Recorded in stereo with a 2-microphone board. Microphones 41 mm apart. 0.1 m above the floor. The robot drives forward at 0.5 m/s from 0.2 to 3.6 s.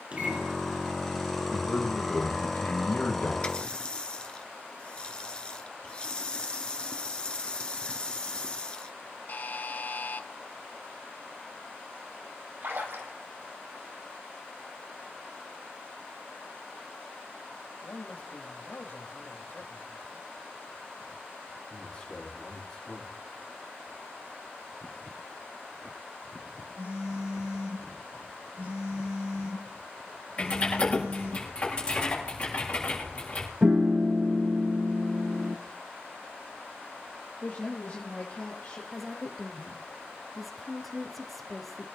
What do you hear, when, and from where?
0.1 s a microwave: 35° right (ahead or behind), 2.5 m; by 0.5 s 30° right (ahead or behind), 2.5 m
1.5 s a man speaking: 50° left (ahead or behind), 3 m; by 3.3 s 40° left (ahead or behind), 3.5 m
3.4 s a running tap: 25° left (ahead or behind), 1.1 m
9.3 s a buzzer: 40° left (ahead or behind), 0.7 m
12.6 s a splash: 70° right (ahead or behind), 3 m
17.8 s a man speaking: 50° left (ahead or behind), 3.5 m
21.7 s a man speaking: 15° left (ahead or behind), 7.5 m
26.8 s a phone buzzing: 75° right (ahead or behind), 9.5 m
30.4 s typing on a keyboard: 25° left (ahead or behind), 6.5 m
33.6 s a piano: 35° right (ahead or behind), 0.7 m
37.4 s a woman speaking: 20° left (ahead or behind), 5.5 m
38.9 s a woman speaking: centre (ahead or behind), 1.7 m